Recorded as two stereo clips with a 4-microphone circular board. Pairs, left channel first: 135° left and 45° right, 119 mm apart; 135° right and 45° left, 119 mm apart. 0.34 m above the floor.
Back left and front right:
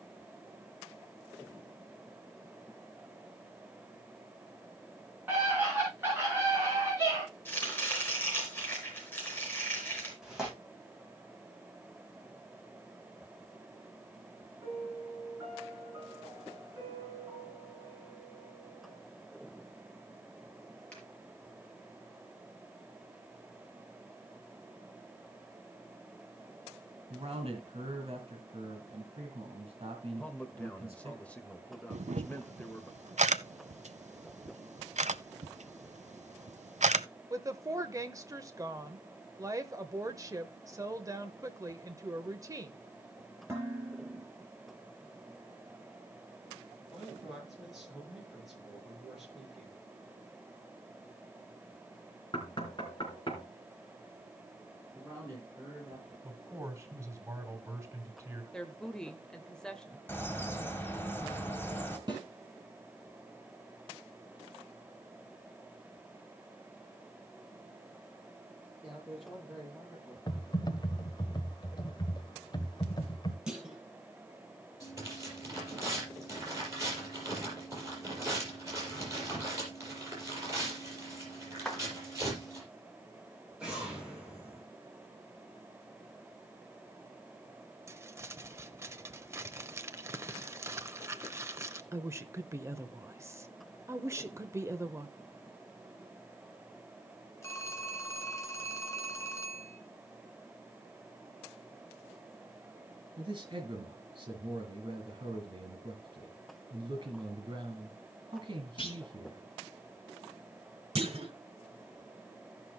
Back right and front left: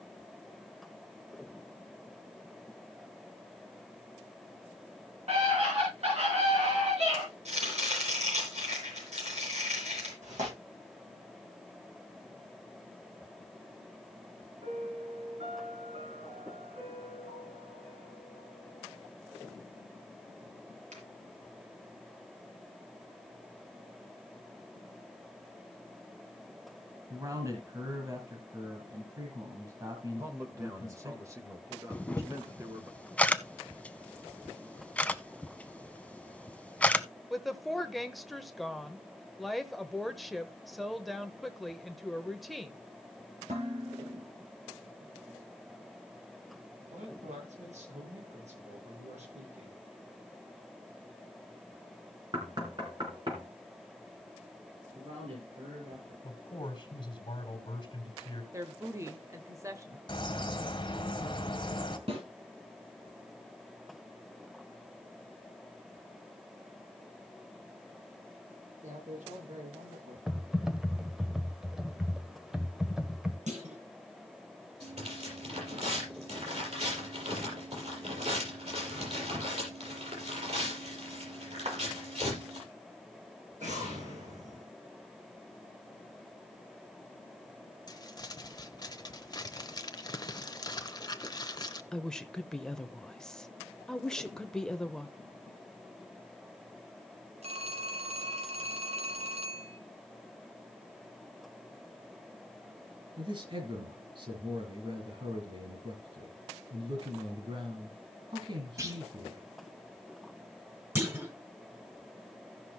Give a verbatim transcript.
Rounded curve after curve, and frequently stopping. Mom looked down and saw the signal was out, which meant that they were about. With the four gangsters gone, life aboard ship settled down quickly into a routine. What are Blacksmith's movement principle when you are speaking? Rounded curve after. Of course, Missus Bartle burst into tears. Their booty and possessions. Yeah, there's one very wonderful. I wish it could be otherwise. I wish it could be otherwise. This Edgar, said Morley rather hurriedly and abruptly, and looking on the ground, how can he hear?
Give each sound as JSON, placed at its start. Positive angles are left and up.
{"t": 5.3, "sound": "a scream", "azimuth_deg": 30, "distance_m": 4.5}
{"t": 7.5, "sound": "chopping", "azimuth_deg": 60, "distance_m": 6.5}
{"t": 10.2, "sound": "tearing paper", "azimuth_deg": 40, "distance_m": 6.5}
{"t": 14.6, "sound": "a piano", "azimuth_deg": 15, "distance_m": 9.0}
{"t": 20.9, "sound": "a finger snap", "azimuth_deg": 55, "distance_m": 6.0}
{"t": 27.1, "sound": "a man speaking", "azimuth_deg": -5, "distance_m": 3.0}
{"t": 30.2, "sound": "a man speaking", "azimuth_deg": 70, "distance_m": 1.6}
{"t": 31.9, "sound": "a camera shutter", "azimuth_deg": -60, "distance_m": 0.6}
{"t": 37.3, "sound": "a woman speaking", "azimuth_deg": -45, "distance_m": 1.1}
{"t": 43.5, "sound": "dishes clattering", "azimuth_deg": 25, "distance_m": 4.5}
{"t": 46.8, "sound": "a man speaking", "azimuth_deg": 45, "distance_m": 6.5}
{"t": 52.3, "sound": "knocking", "azimuth_deg": 90, "distance_m": 4.0}
{"t": 54.9, "sound": "a man speaking", "azimuth_deg": 25, "distance_m": 8.0}
{"t": 56.2, "sound": "a man speaking", "azimuth_deg": -110, "distance_m": 2.0}
{"t": 58.5, "sound": "a woman speaking", "azimuth_deg": 60, "distance_m": 0.9}
{"t": 60.1, "sound": "a bird", "azimuth_deg": -160, "distance_m": 2.0}
{"t": 62.1, "sound": "a snare drum", "azimuth_deg": 5, "distance_m": 5.0}
{"t": 68.8, "sound": "a man speaking", "azimuth_deg": 40, "distance_m": 9.0}
{"t": 70.3, "sound": "typing on a keyboard", "azimuth_deg": 125, "distance_m": 1.2}
{"t": 73.5, "sound": "a clunk", "azimuth_deg": 40, "distance_m": 4.0}
{"t": 74.8, "sound": "tearing paper", "azimuth_deg": 20, "distance_m": 6.0}
{"t": 81.6, "sound": "a clap", "azimuth_deg": 50, "distance_m": 2.0}
{"t": 83.6, "sound": "an explosion", "azimuth_deg": 40, "distance_m": 8.0}
{"t": 87.9, "sound": "crumpling", "azimuth_deg": -100, "distance_m": 0.8}
{"t": 91.9, "sound": "a woman speaking", "azimuth_deg": -60, "distance_m": 0.9}
{"t": 97.4, "sound": "a phone ringing", "azimuth_deg": 70, "distance_m": 2.0}
{"t": 103.2, "sound": "a man speaking", "azimuth_deg": 5, "distance_m": 4.0}
{"t": 108.8, "sound": "a clunk", "azimuth_deg": 105, "distance_m": 2.5}
{"t": 111.0, "sound": "a clunk", "azimuth_deg": -25, "distance_m": 1.9}